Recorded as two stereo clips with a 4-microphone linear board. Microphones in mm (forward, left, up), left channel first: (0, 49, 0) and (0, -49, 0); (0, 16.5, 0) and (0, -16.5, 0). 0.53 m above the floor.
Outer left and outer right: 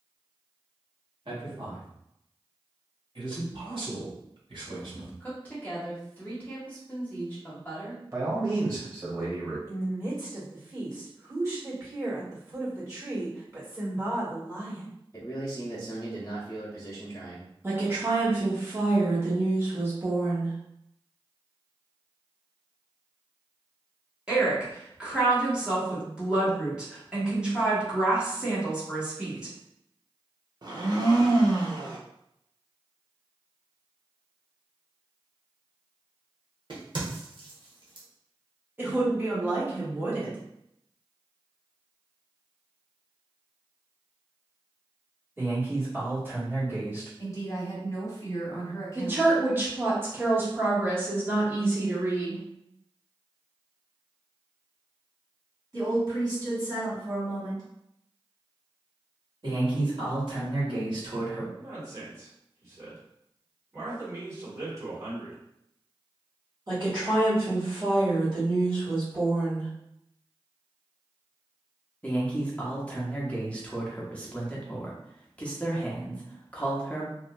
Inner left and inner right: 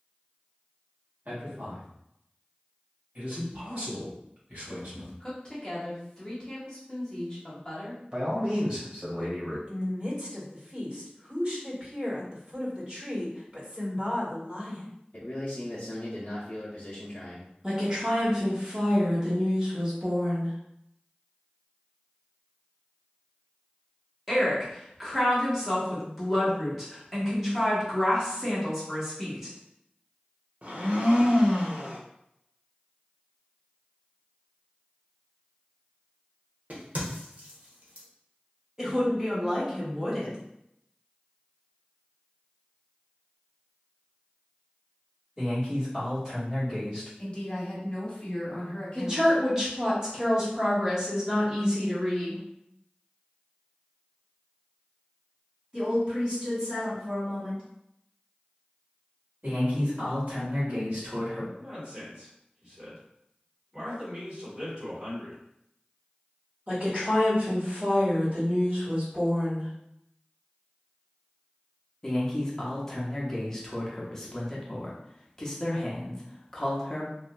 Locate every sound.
1.2 s a man speaking: 60° right (ahead or behind), 1.6 m
3.1 s a man speaking: 65° right (ahead or behind), 2.0 m
5.2 s a woman speaking: 20° left (ahead or behind), 1.2 m
8.1 s a man speaking: 35° right (ahead or behind), 1.9 m
9.7 s a woman speaking: 40° right (ahead or behind), 1.8 m
15.1 s a man speaking: 30° left (ahead or behind), 0.8 m
17.6 s a woman speaking: 25° right (ahead or behind), 0.9 m
24.3 s a woman speaking: 10° right (ahead or behind), 1.3 m
30.6 s a blender: 45° right (ahead or behind), 0.6 m
36.7 s a crack: 60° right (ahead or behind), 1.0 m
38.8 s a woman speaking: 20° right (ahead or behind), 0.9 m
45.4 s a man speaking: 20° right (ahead or behind), 1.5 m
47.2 s a woman speaking: 35° left (ahead or behind), 0.9 m
49.0 s a woman speaking: 25° right (ahead or behind), 0.9 m
55.7 s a woman speaking: 40° right (ahead or behind), 1.8 m
59.4 s a man speaking: 60° right (ahead or behind), 1.7 m
61.6 s a man speaking: 35° right (ahead or behind), 1.9 m
66.7 s a woman speaking: 50° right (ahead or behind), 1.9 m
72.0 s a man speaking: 15° left (ahead or behind), 0.7 m